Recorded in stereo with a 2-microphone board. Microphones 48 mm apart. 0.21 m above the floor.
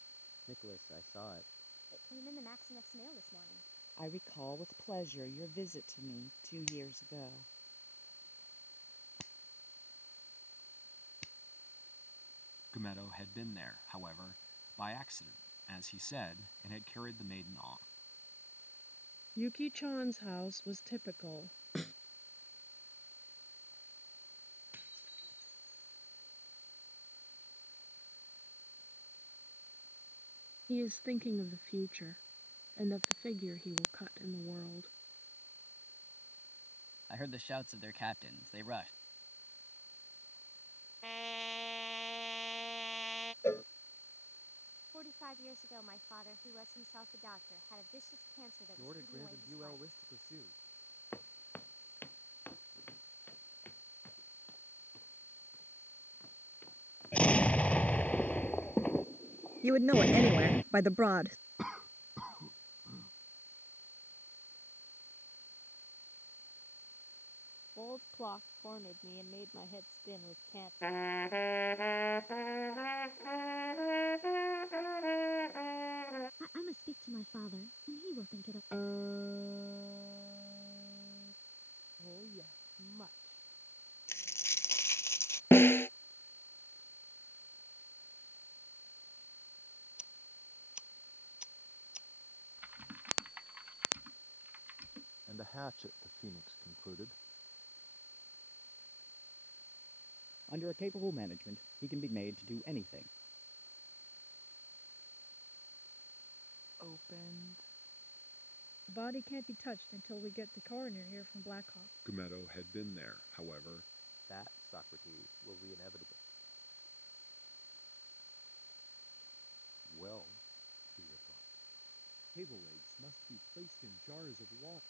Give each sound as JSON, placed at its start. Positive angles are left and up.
{"t": 0.5, "sound": "a man speaking", "side_deg": 45}
{"t": 1.9, "sound": "a woman speaking", "side_deg": 75}
{"t": 4.0, "sound": "a woman speaking", "side_deg": 60}
{"t": 6.7, "sound": "a finger snap", "side_deg": 20}
{"t": 12.7, "sound": "a man speaking", "side_deg": 20}
{"t": 19.4, "sound": "a woman speaking", "side_deg": 15}
{"t": 21.8, "sound": "a snare drum", "side_deg": 5}
{"t": 24.7, "sound": "dishes clattering", "side_deg": -45}
{"t": 30.7, "sound": "a woman speaking", "side_deg": -30}
{"t": 37.1, "sound": "a man speaking", "side_deg": -30}
{"t": 41.0, "sound": "a trumpet", "side_deg": 5}
{"t": 43.4, "sound": "a cowbell", "side_deg": 65}
{"t": 44.9, "sound": "a woman speaking", "side_deg": 5}
{"t": 48.8, "sound": "a man speaking", "side_deg": -80}
{"t": 51.1, "sound": "footsteps", "side_deg": 45}
{"t": 57.1, "sound": "an explosion", "side_deg": 25}
{"t": 59.6, "sound": "a woman speaking", "side_deg": -60}
{"t": 61.6, "sound": "a cough", "side_deg": -5}
{"t": 67.8, "sound": "a woman speaking", "side_deg": 65}
{"t": 70.8, "sound": "a trumpet", "side_deg": 35}
{"t": 76.4, "sound": "a woman speaking", "side_deg": 5}
{"t": 78.7, "sound": "a guitar", "side_deg": -5}
{"t": 82.0, "sound": "a woman speaking", "side_deg": -45}
{"t": 84.1, "sound": "a dropped coin", "side_deg": 70}
{"t": 85.5, "sound": "a snare drum", "side_deg": 55}
{"t": 90.0, "sound": "ticking", "side_deg": -20}
{"t": 92.6, "sound": "typing on a keyboard", "side_deg": -35}
{"t": 95.3, "sound": "a man speaking", "side_deg": -15}
{"t": 100.5, "sound": "a man speaking", "side_deg": -15}
{"t": 106.8, "sound": "a woman speaking", "side_deg": -30}
{"t": 108.9, "sound": "a woman speaking", "side_deg": 45}
{"t": 112.0, "sound": "a man speaking", "side_deg": 25}
{"t": 114.3, "sound": "a man speaking", "side_deg": 70}
{"t": 119.8, "sound": "a man speaking", "side_deg": 75}
{"t": 122.3, "sound": "a man speaking", "side_deg": -70}